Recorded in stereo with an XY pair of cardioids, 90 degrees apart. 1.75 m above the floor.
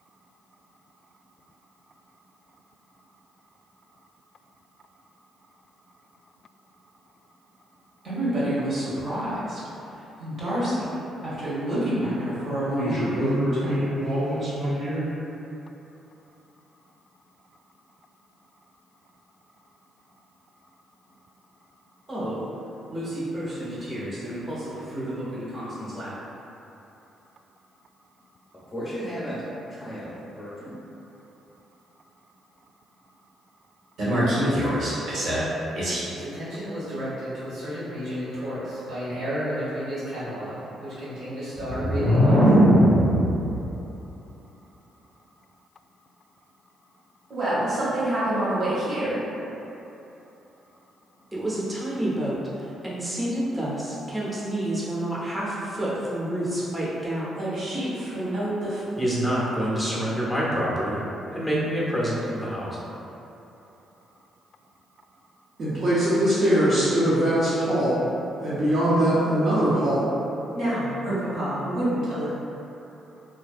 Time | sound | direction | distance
8.1 | a woman speaking | 50° right | 1.0 m
12.7 | a man speaking | 30° right | 0.8 m
22.1 | a man speaking | 30° right | 0.8 m
28.5 | a man speaking | 30° left | 0.5 m
34.0 | a man speaking | 65° right | 1.0 m
36.1 | a man speaking | 70° right | 1.7 m
41.5 | a whoosh | 60° right | 1.2 m
47.3 | a woman speaking | 55° right | 1.1 m
51.3 | a woman speaking | 10° right | 0.7 m
57.4 | a woman speaking | 70° right | 1.4 m
59.0 | a man speaking | 5° left | 0.7 m
65.6 | a woman speaking | 55° right | 0.7 m
70.5 | a woman speaking | 65° right | 1.4 m